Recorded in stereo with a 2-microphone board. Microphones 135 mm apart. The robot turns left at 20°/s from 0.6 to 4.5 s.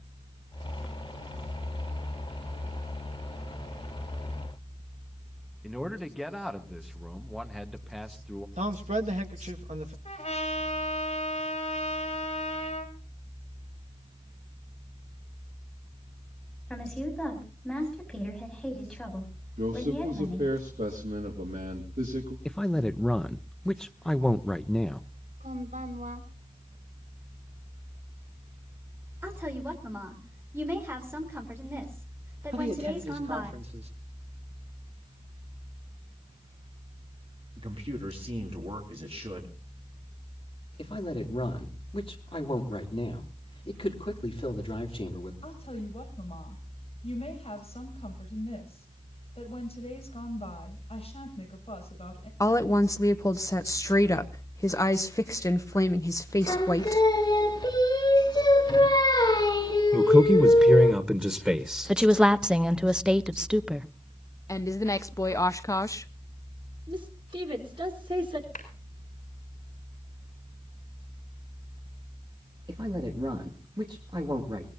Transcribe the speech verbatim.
In order to get out of this room, one had to pass through. Tom, spread the handkerchief on the. From his youth up, Master Peter had hated trouble. Joseph was a fair specimen of a man physically. If I let it run, which I won't right now. I'll tell you what, Mama. You may have some comfort in this. That when today's gone by. The computer seemed to work as it should. If I let it run, which I won't right now, it could quickly fill the drive chamber with. I'll tell you what, Mama. You may have some comfort in this. That when today's gone by, I shan't make a fuss about it. All at once, Leopold sat straight up, his eyes fixed and flaming, his face white. Mukoki was peering up into space. But she was lapsing into a state of stupor. And is the next boy Oshkosh? Miss Stevens does say so. If I let it run, which I won't right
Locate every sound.
5.6 s a man speaking: centre (ahead or behind), 1.3 m
8.6 s a man speaking: 60° right (ahead or behind), 1.9 m
10.1 s a trumpet: 55° left (ahead or behind), 6 m
16.7 s a woman speaking: 5° left (ahead or behind), 7.5 m
19.6 s a man speaking: 75° right (ahead or behind), 2.5 m
22.4 s a man speaking: 5° left (ahead or behind), 0.5 m
25.4 s a woman speaking: 80° right, 4.5 m
29.2 s a woman speaking: 20° right (ahead or behind), 4 m
32.5 s a man speaking: 50° right (ahead or behind), 2.5 m
37.6 s a man speaking: 45° right (ahead or behind), 3 m
40.8 s a man speaking: 45° left (ahead or behind), 3 m
45.4 s a woman speaking: 45° left (ahead or behind), 7 m
52.4 s a woman speaking: 25° left (ahead or behind), 0.9 m
56.5 s singing: 30° left (ahead or behind), 2.5 m
59.9 s a man speaking: 10° right (ahead or behind), 1.0 m
61.9 s a woman speaking: 5° right (ahead or behind), 0.7 m
64.5 s a woman speaking: 25° left (ahead or behind), 0.6 m
66.9 s a woman speaking: 40° right (ahead or behind), 4 m
68.5 s a clap: 75° left (ahead or behind), 7 m
72.7 s a man speaking: 35° right (ahead or behind), 2 m